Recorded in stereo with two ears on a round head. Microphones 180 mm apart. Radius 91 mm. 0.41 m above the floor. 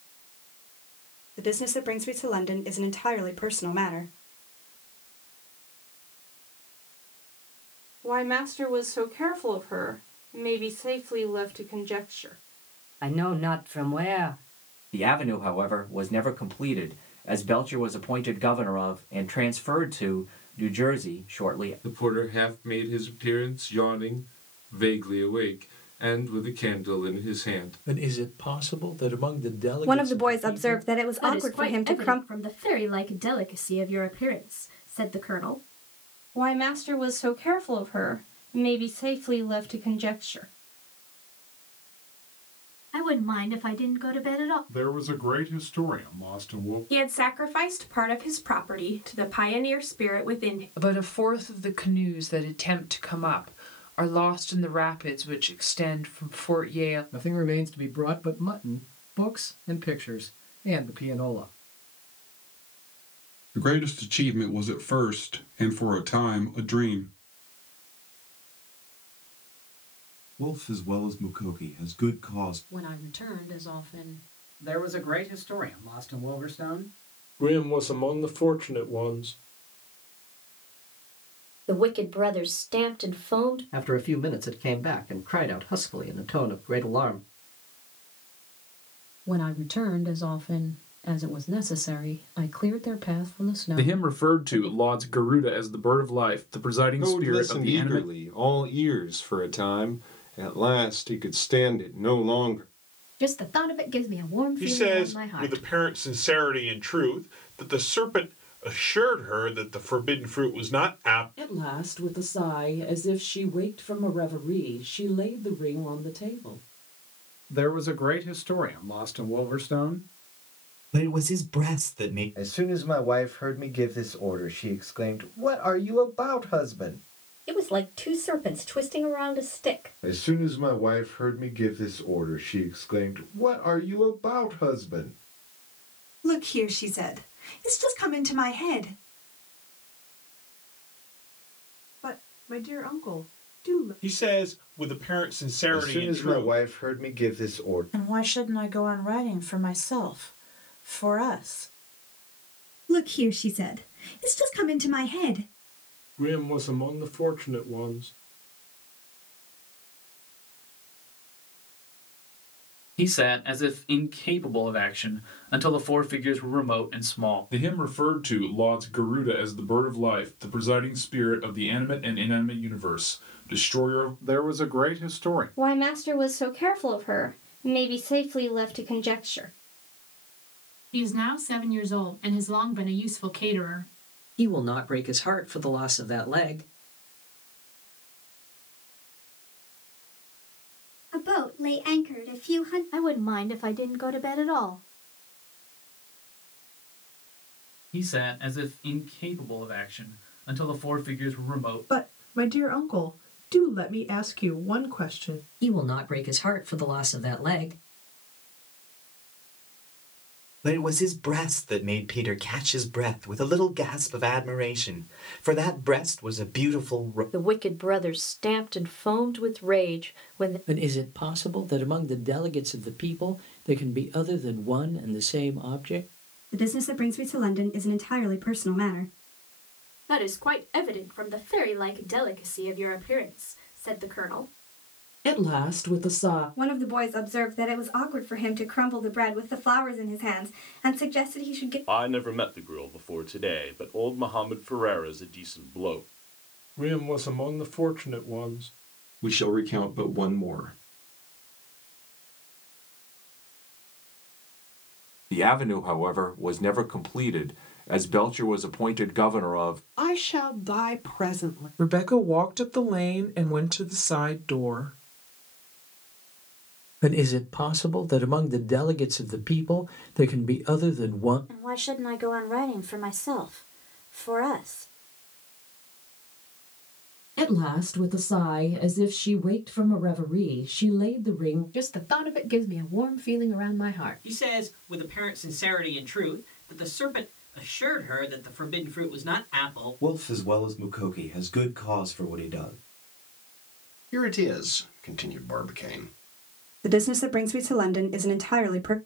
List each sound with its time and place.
1.4 s a woman speaking: 35° left (ahead or behind), 1.3 m
8.0 s a woman speaking: 10° right (ahead or behind), 1.4 m
13.0 s a man speaking: 10° right (ahead or behind), 1.1 m
14.9 s a man speaking: 35° left (ahead or behind), 2 m
21.8 s a man speaking: 50° left (ahead or behind), 3 m
27.9 s a man speaking: 40° left (ahead or behind), 1.2 m
29.9 s a woman speaking: centre (ahead or behind), 0.9 m
31.2 s a woman speaking: 70° left (ahead or behind), 3 m
36.4 s a woman speaking: 30° left (ahead or behind), 2.5 m
42.9 s a woman speaking: 70° left (ahead or behind), 3 m
44.7 s a man speaking: 40° left (ahead or behind), 2.5 m
46.9 s a woman speaking: 55° left (ahead or behind), 2.5 m
50.8 s a woman speaking: 45° left (ahead or behind), 1.6 m
57.1 s a man speaking: 75° left (ahead or behind), 3 m
63.5 s a man speaking: 50° left (ahead or behind), 2 m
70.4 s a man speaking: 55° left (ahead or behind), 2 m
72.7 s a woman speaking: 65° left (ahead or behind), 4 m
74.6 s a man speaking: 60° left (ahead or behind), 3 m
77.4 s a man speaking: 25° left (ahead or behind), 1.4 m
81.7 s a woman speaking: 25° right (ahead or behind), 1.5 m
83.7 s a man speaking: 65° left (ahead or behind), 3.5 m
89.3 s a woman speaking: 20° left (ahead or behind), 1.8 m
93.8 s a man speaking: 20° left (ahead or behind), 0.8 m
97.0 s a man speaking: 20° left (ahead or behind), 0.9 m
103.2 s a woman speaking: 60° left (ahead or behind), 3.5 m
104.6 s a man speaking: 5° right (ahead or behind), 1.3 m
111.4 s a woman speaking: 30° left (ahead or behind), 1.7 m
117.5 s a man speaking: 50° left (ahead or behind), 1.2 m
120.9 s a man speaking: 35° right (ahead or behind), 1.4 m
122.4 s a man speaking: 15° left (ahead or behind), 1.5 m
127.5 s a woman speaking: 5° left (ahead or behind), 1.4 m
130.0 s a man speaking: 55° left (ahead or behind), 1.5 m
136.2 s a woman speaking: 50° left (ahead or behind), 3 m
142.0 s a woman speaking: 55° left (ahead or behind), 3.5 m
144.0 s a man speaking: 30° left (ahead or behind), 2 m
145.7 s a man speaking: 40° left (ahead or behind), 1.7 m
147.9 s a woman speaking: 45° left (ahead or behind), 2 m
152.9 s a woman speaking: 40° left (ahead or behind), 3.5 m
156.2 s a man speaking: 65° left (ahead or behind), 3 m
163.0 s a man speaking: 50° left (ahead or behind), 2 m
167.5 s a man speaking: 35° left (ahead or behind), 1.9 m
174.2 s a man speaking: 20° right (ahead or behind), 1.0 m
175.6 s a woman speaking: 20° left (ahead or behind), 1.4 m
180.9 s a woman speaking: 50° left (ahead or behind), 3.5 m
184.4 s a man speaking: 65° left (ahead or behind), 2.5 m
191.1 s a woman speaking: 70° left (ahead or behind), 2.5 m
192.9 s a woman speaking: 15° left (ahead or behind), 0.8 m
197.9 s a man speaking: 60° left (ahead or behind), 2.5 m
201.9 s a woman speaking: 25° left (ahead or behind), 2.5 m
205.6 s a man speaking: 55° left (ahead or behind), 3 m
210.6 s a man speaking: 5° right (ahead or behind), 1.3 m
217.3 s a woman speaking: 5° left (ahead or behind), 0.9 m
220.7 s a man speaking: 30° right (ahead or behind), 0.8 m
226.5 s a woman speaking: 60° left (ahead or behind), 3.5 m
230.1 s a woman speaking: 65° left (ahead or behind), 4 m
235.2 s a woman speaking: 40° left (ahead or behind), 1.2 m
236.6 s a woman speaking: 55° left (ahead or behind), 2.5 m
241.9 s a man speaking: 5° left (ahead or behind), 1.2 m
246.8 s a man speaking: centre (ahead or behind), 1.3 m
249.2 s a man speaking: 45° left (ahead or behind), 3.5 m
255.3 s a man speaking: 25° left (ahead or behind), 0.8 m
260.0 s a woman speaking: 30° left (ahead or behind), 0.9 m
261.8 s a woman speaking: 5° right (ahead or behind), 1.0 m
267.0 s a man speaking: 15° left (ahead or behind), 0.9 m
271.5 s a woman speaking: 5° left (ahead or behind), 1.1 m
277.4 s a woman speaking: 20° left (ahead or behind), 2 m
281.7 s a woman speaking: 40° left (ahead or behind), 3 m
284.2 s a man speaking: 65° left (ahead or behind), 4 m
290.0 s a man speaking: 40° left (ahead or behind), 1.7 m
294.1 s a man speaking: 50° left (ahead or behind), 1.8 m
296.8 s a woman speaking: 20° right (ahead or behind), 0.9 m